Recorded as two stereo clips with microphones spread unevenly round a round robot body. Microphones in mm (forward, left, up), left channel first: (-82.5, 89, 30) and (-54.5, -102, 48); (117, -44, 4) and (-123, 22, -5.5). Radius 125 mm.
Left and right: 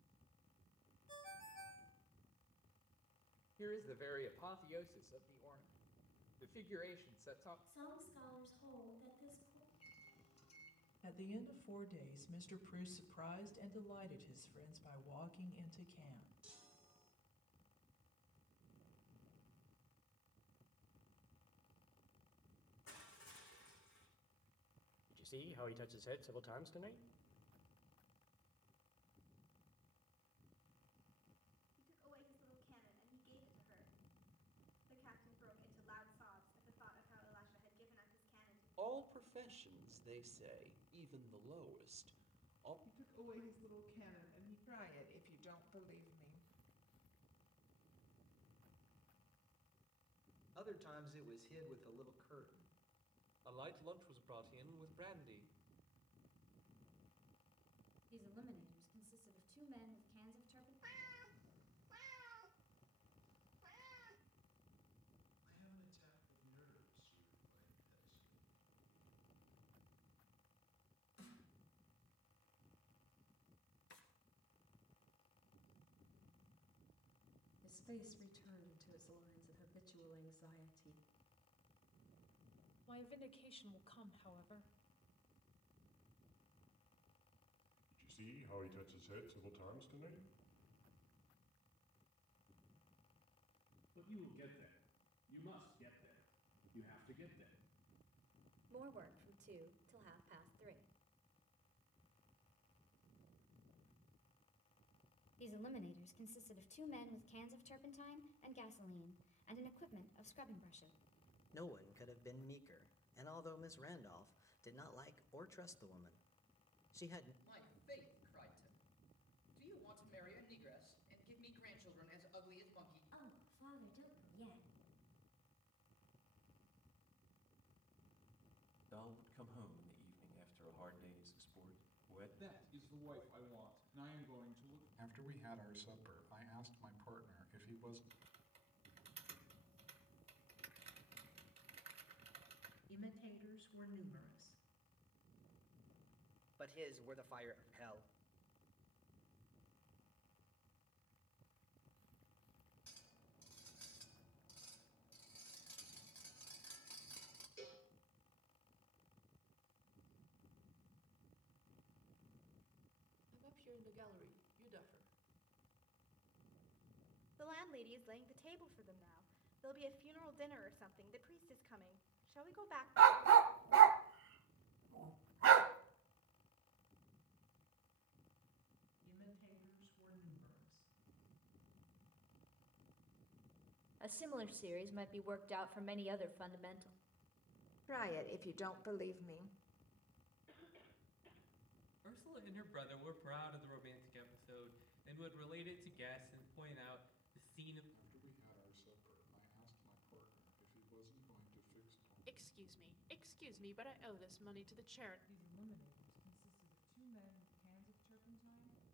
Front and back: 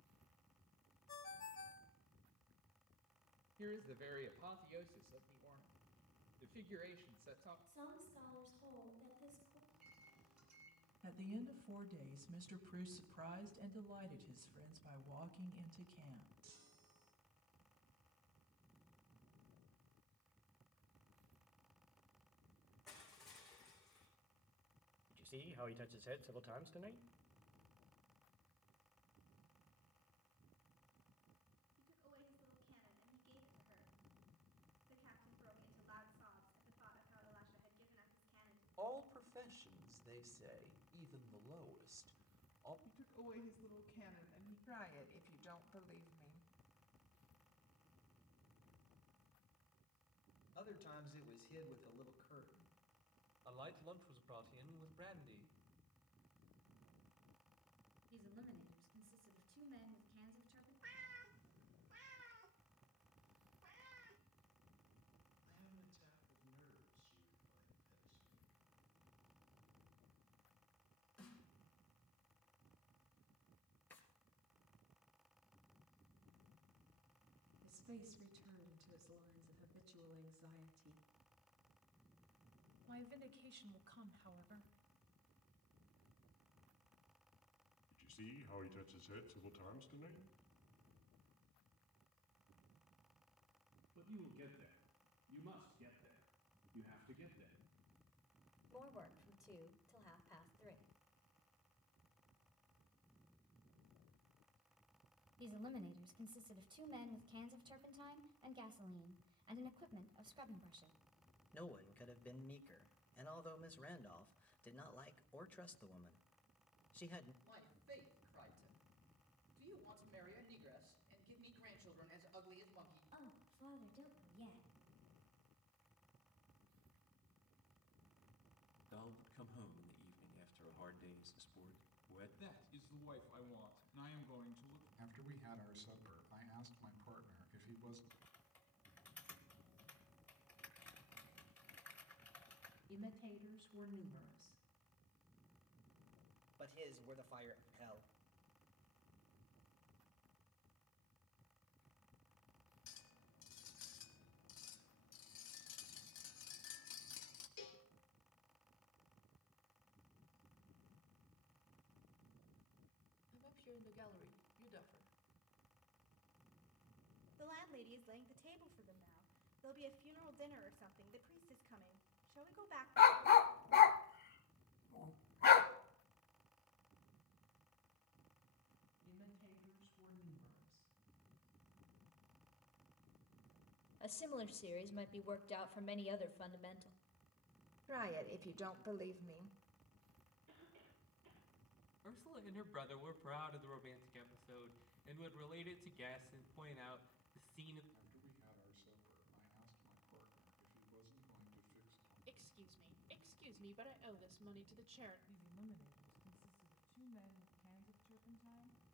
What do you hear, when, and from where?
1.1 s a ringtone: 45° left, 5 m
3.6 s a woman speaking: 155° left, 1.0 m
7.7 s a woman speaking: 105° left, 6.5 m
9.7 s a microwave: 150° left, 6.5 m
11.0 s a woman speaking: 120° left, 2 m
16.4 s a chime: 165° right, 5 m
22.9 s crushing: 75° left, 6 m
25.1 s a man speaking: 95° left, 0.9 m
31.8 s a woman speaking: 175° left, 4.5 m
38.8 s a woman speaking: 125° right, 1.1 m
42.9 s a woman speaking: 50° left, 3.5 m
44.7 s a woman speaking: 65° left, 1.9 m
50.5 s a man speaking: 15° left, 1.5 m
53.5 s a man speaking: 140° right, 1.3 m
58.1 s a woman speaking: 155° right, 5 m
60.8 s a cat meowing: 150° right, 1.3 m
65.5 s a man speaking: 100° left, 9.5 m
71.2 s a snare drum: 70° left, 3 m
73.9 s a drawer: 65° left, 2.5 m
77.6 s a woman speaking: 165° left, 3 m
82.9 s a woman speaking: 140° left, 1.4 m
87.9 s a man speaking: 40° left, 3 m
94.0 s a man speaking: 140° left, 4.5 m
98.7 s a woman speaking: 110° right, 1.1 m
105.4 s a woman speaking: 105° left, 1.4 m
111.5 s a man speaking: 65° left, 0.9 m
117.4 s a man speaking: 130° left, 6 m
123.1 s a woman speaking: 100° left, 8 m
128.9 s a man speaking: 25° left, 1.7 m
132.4 s a man speaking: 5° right, 2 m
135.0 s a man speaking: 160° right, 2.5 m
138.1 s typing on a keyboard: 95° right, 1.4 m
142.9 s a woman speaking: 95° left, 4.5 m
146.6 s a man speaking: 170° right, 0.9 m
152.9 s a clink: 20° left, 1.4 m
157.6 s a cowbell: 20° left, 2.5 m
163.3 s a woman speaking: 50° right, 1.2 m
167.4 s a woman speaking: 170° right, 1.1 m
173.0 s a dog barking: 65° right, 0.8 m
179.1 s a woman speaking: 100° left, 9.5 m
184.0 s a woman speaking: straight ahead, 0.9 m
187.9 s a woman speaking: 120° left, 0.9 m
190.5 s a cough: 175° left, 6.5 m
192.0 s a man speaking: 75° left, 2 m
197.9 s a man speaking: 155° left, 6 m
202.3 s a woman speaking: 175° left, 1.0 m
205.3 s a woman speaking: 65° left, 2 m